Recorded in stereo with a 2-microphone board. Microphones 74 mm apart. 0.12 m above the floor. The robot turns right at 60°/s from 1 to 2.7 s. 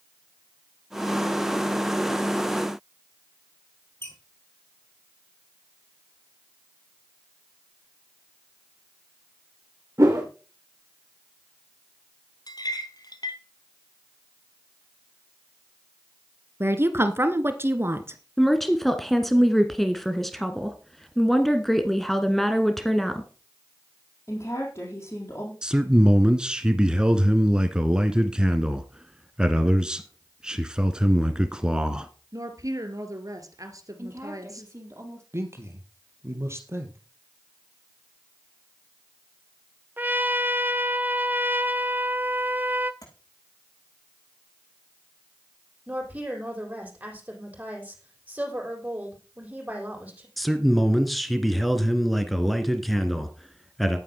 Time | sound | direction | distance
4.0 | a squeak | 30° left (ahead or behind) | 2.5 m
10.0 | a whoosh | 45° right (ahead or behind) | 3 m
12.5 | a clink | 65° left (ahead or behind) | 1.7 m
16.6 | a woman speaking | 35° right (ahead or behind) | 1.3 m
18.4 | a woman speaking | 5° left (ahead or behind) | 1.2 m
24.3 | a woman speaking | 45° left (ahead or behind) | 4.5 m
25.6 | a man speaking | 10° right (ahead or behind) | 1.1 m
32.3 | a woman speaking | 50° right (ahead or behind) | 2.5 m
34.0 | a woman speaking | 35° right (ahead or behind) | 3.5 m
35.3 | a man speaking | 35° right (ahead or behind) | 2.5 m
40.0 | a trumpet | 25° right (ahead or behind) | 0.8 m
43.0 | tapping | 55° left (ahead or behind) | 8.5 m
45.9 | a woman speaking | 20° right (ahead or behind) | 5.5 m
50.4 | a man speaking | centre (ahead or behind) | 1.7 m